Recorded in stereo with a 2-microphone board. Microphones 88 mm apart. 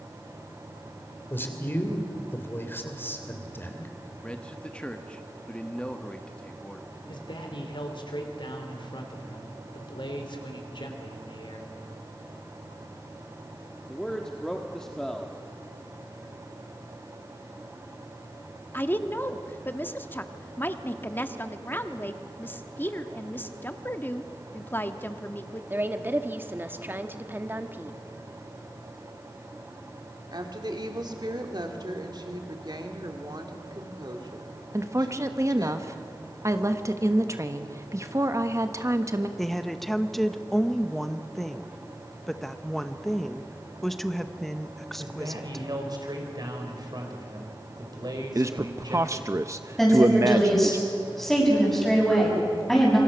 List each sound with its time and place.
1.3 s a man speaking: 25° left (ahead or behind), 2.5 m
4.2 s a man speaking: 10° left (ahead or behind), 1.1 m
7.1 s a man speaking: 65° left (ahead or behind), 3 m
13.9 s a man speaking: 5° left (ahead or behind), 1.4 m
18.7 s a woman speaking: 25° left (ahead or behind), 1.3 m
25.7 s a woman speaking: 25° right (ahead or behind), 1.3 m
30.3 s a woman speaking: 55° right (ahead or behind), 2.5 m
34.7 s a woman speaking: 35° right (ahead or behind), 1.3 m
39.4 s a woman speaking: centre (ahead or behind), 1.0 m
45.0 s a man speaking: 50° right (ahead or behind), 4.5 m
48.4 s a man speaking: 35° right (ahead or behind), 0.6 m
49.8 s a woman speaking: 5° left (ahead or behind), 6 m